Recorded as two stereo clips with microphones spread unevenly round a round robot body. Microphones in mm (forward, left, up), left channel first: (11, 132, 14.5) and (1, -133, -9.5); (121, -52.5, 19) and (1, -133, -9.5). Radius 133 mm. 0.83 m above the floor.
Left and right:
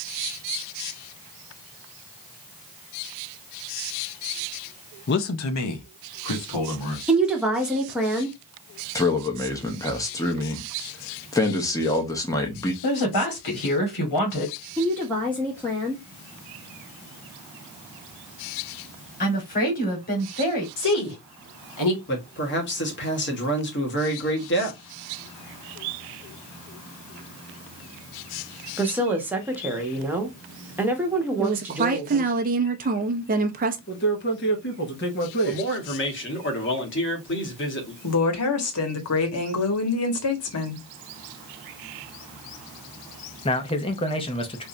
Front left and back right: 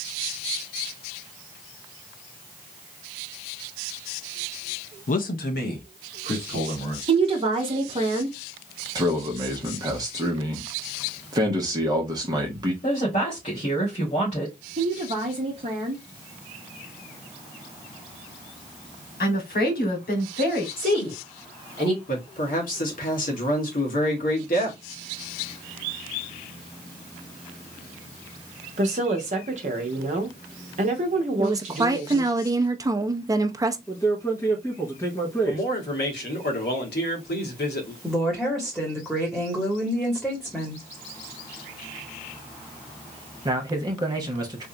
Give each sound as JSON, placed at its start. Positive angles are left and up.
{"t": 5.1, "sound": "a man speaking", "azimuth_deg": 45, "distance_m": 0.5}
{"t": 7.1, "sound": "a woman speaking", "azimuth_deg": -175, "distance_m": 1.1}
{"t": 8.9, "sound": "a man speaking", "azimuth_deg": 165, "distance_m": 1.0}
{"t": 12.8, "sound": "a woman speaking", "azimuth_deg": 95, "distance_m": 1.7}
{"t": 14.8, "sound": "a woman speaking", "azimuth_deg": 175, "distance_m": 1.0}
{"t": 19.2, "sound": "a woman speaking", "azimuth_deg": 30, "distance_m": 2.0}
{"t": 20.8, "sound": "a woman speaking", "azimuth_deg": 80, "distance_m": 2.0}
{"t": 22.1, "sound": "a man speaking", "azimuth_deg": 45, "distance_m": 1.5}
{"t": 28.8, "sound": "a woman speaking", "azimuth_deg": -175, "distance_m": 1.1}
{"t": 31.4, "sound": "a woman speaking", "azimuth_deg": -115, "distance_m": 0.7}
{"t": 33.9, "sound": "a man speaking", "azimuth_deg": 110, "distance_m": 1.2}
{"t": 35.5, "sound": "a man speaking", "azimuth_deg": 40, "distance_m": 1.5}
{"t": 38.0, "sound": "a woman speaking", "azimuth_deg": 125, "distance_m": 1.3}
{"t": 43.5, "sound": "a man speaking", "azimuth_deg": 160, "distance_m": 0.8}